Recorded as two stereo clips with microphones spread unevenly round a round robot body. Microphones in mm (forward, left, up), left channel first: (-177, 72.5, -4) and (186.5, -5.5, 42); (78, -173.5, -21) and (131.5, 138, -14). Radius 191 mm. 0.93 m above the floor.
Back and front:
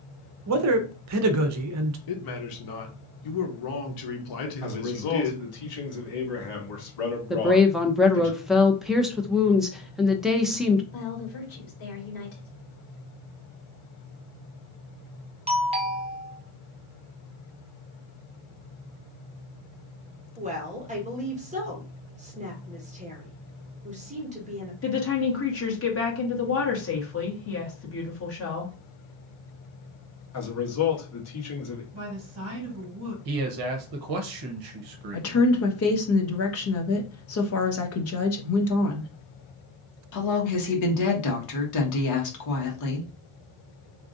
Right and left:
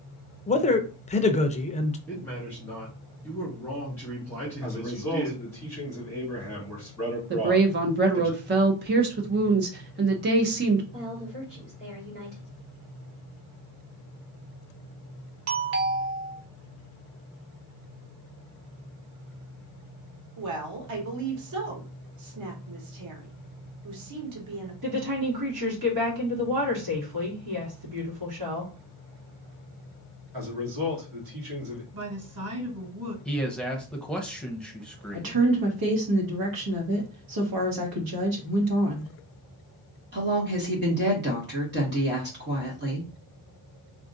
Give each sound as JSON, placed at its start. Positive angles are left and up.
{"t": 0.5, "sound": "a man speaking", "azimuth_deg": -45, "distance_m": 0.6}
{"t": 2.1, "sound": "a man speaking", "azimuth_deg": 180, "distance_m": 0.9}
{"t": 4.6, "sound": "a man speaking", "azimuth_deg": 160, "distance_m": 2.0}
{"t": 7.3, "sound": "a woman speaking", "azimuth_deg": 90, "distance_m": 0.6}
{"t": 10.9, "sound": "a woman speaking", "azimuth_deg": 140, "distance_m": 2.5}
{"t": 15.5, "sound": "a doorbell", "azimuth_deg": 65, "distance_m": 0.9}
{"t": 20.4, "sound": "a woman speaking", "azimuth_deg": 60, "distance_m": 1.2}
{"t": 24.8, "sound": "a woman speaking", "azimuth_deg": 120, "distance_m": 1.8}
{"t": 30.3, "sound": "a man speaking", "azimuth_deg": 120, "distance_m": 1.6}
{"t": 31.9, "sound": "a woman speaking", "azimuth_deg": 35, "distance_m": 1.4}
{"t": 33.2, "sound": "a man speaking", "azimuth_deg": -15, "distance_m": 0.8}
{"t": 35.1, "sound": "a woman speaking", "azimuth_deg": 120, "distance_m": 1.2}
{"t": 40.1, "sound": "a woman speaking", "azimuth_deg": 140, "distance_m": 1.5}